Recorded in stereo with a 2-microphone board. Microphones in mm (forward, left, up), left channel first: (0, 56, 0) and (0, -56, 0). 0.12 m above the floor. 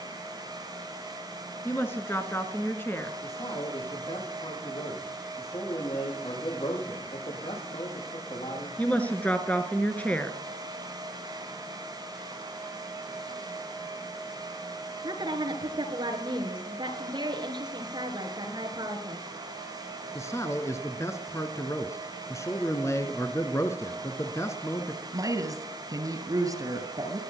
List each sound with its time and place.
1.6 s a woman speaking: 20° left (ahead or behind), 1.4 m
3.2 s a man speaking: 70° left (ahead or behind), 8 m
8.8 s a woman speaking: 15° left (ahead or behind), 1.5 m
15.0 s a woman speaking: 40° right (ahead or behind), 2.5 m
20.1 s a man speaking: 25° left (ahead or behind), 1.3 m
25.1 s a woman speaking: 30° right (ahead or behind), 2 m